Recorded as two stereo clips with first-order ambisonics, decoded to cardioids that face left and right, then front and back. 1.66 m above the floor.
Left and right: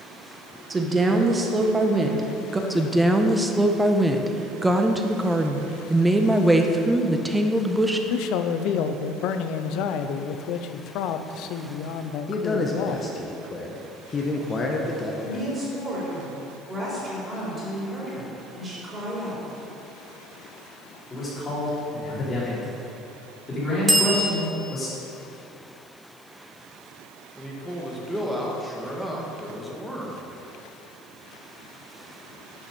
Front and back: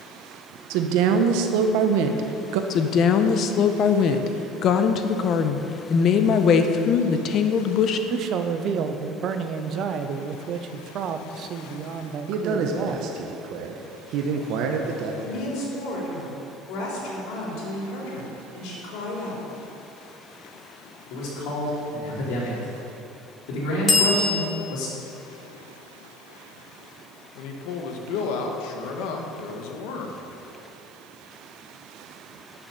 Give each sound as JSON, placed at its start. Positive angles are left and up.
{"t": 0.7, "sound": "a woman speaking", "azimuth_deg": -165, "distance_m": 1.1}
{"t": 2.7, "sound": "a woman speaking", "azimuth_deg": -10, "distance_m": 0.7}
{"t": 8.1, "sound": "a man speaking", "azimuth_deg": 125, "distance_m": 0.8}
{"t": 12.3, "sound": "a man speaking", "azimuth_deg": 160, "distance_m": 0.9}
{"t": 15.2, "sound": "a woman speaking", "azimuth_deg": -15, "distance_m": 3.5}
{"t": 21.1, "sound": "a man speaking", "azimuth_deg": 20, "distance_m": 4.5}
{"t": 23.9, "sound": "a bell", "azimuth_deg": -20, "distance_m": 1.4}
{"t": 27.4, "sound": "a man speaking", "azimuth_deg": -5, "distance_m": 1.7}